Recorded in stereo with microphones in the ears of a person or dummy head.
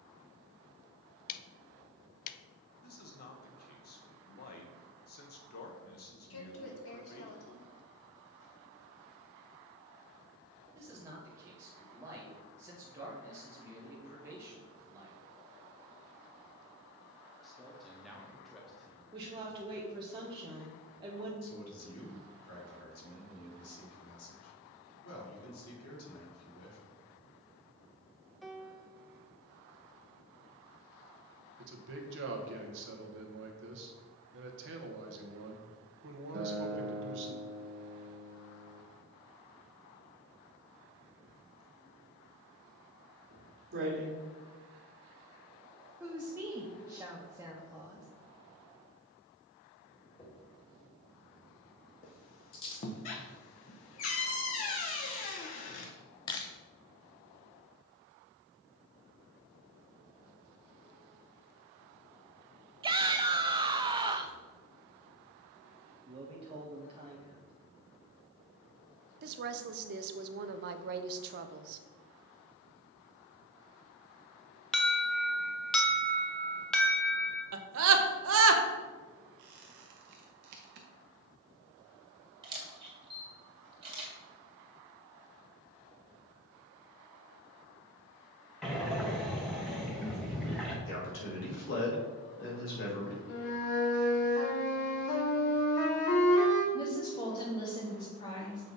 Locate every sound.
1.3 s ticking: 45° left (ahead or behind), 0.5 m
2.8 s a man speaking: 55° left (ahead or behind), 1.1 m
6.3 s a woman speaking: 75° left (ahead or behind), 1.7 m
10.8 s a man speaking: 15° right (ahead or behind), 1.3 m
17.4 s a man speaking: 5° left (ahead or behind), 0.9 m
19.1 s a woman speaking: 25° right (ahead or behind), 1.0 m
21.4 s a man speaking: 85° left, 2.5 m
28.4 s a piano: centre (ahead or behind), 0.5 m
31.6 s a man speaking: 65° right (ahead or behind), 1.2 m
36.3 s a guitar: 70° right (ahead or behind), 1.1 m
41.3 s writing: 60° right (ahead or behind), 2.0 m
46.0 s a woman speaking: 5° right (ahead or behind), 0.9 m
50.2 s a dropped coin: 30° left (ahead or behind), 2 m
52.0 s a squeak: 45° left (ahead or behind), 0.9 m
56.3 s a camera shutter: 25° left (ahead or behind), 0.7 m
62.8 s a shout: 20° right (ahead or behind), 0.6 m
66.0 s a man speaking: 30° right (ahead or behind), 0.8 m
69.2 s a woman speaking: 55° right (ahead or behind), 0.6 m
74.7 s an alarm: 5° left (ahead or behind), 1.0 m
77.5 s a scream: 75° right (ahead or behind), 1.1 m
79.4 s a squeak: 45° right (ahead or behind), 1.0 m
82.4 s a camera shutter: 25° right (ahead or behind), 2.5 m
88.6 s breathing: 5° left (ahead or behind), 1.0 m
90.8 s a man speaking: 70° left (ahead or behind), 3 m
93.3 s a flute: 60° left (ahead or behind), 1.8 m
96.7 s a woman speaking: 25° left (ahead or behind), 1.4 m